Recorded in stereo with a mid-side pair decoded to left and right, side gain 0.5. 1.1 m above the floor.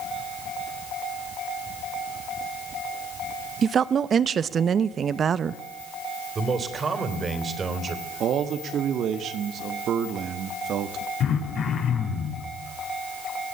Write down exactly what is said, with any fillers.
You felt no interest in anything about her. The most common vein stones are all the tribulations of Birdland felt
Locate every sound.
3.6 s a woman speaking: 50° right, 1.0 m
6.3 s a man speaking: 40° right, 4 m
8.2 s a man speaking: 60° right, 1.9 m
11.2 s throat clearing: 60° left, 8.5 m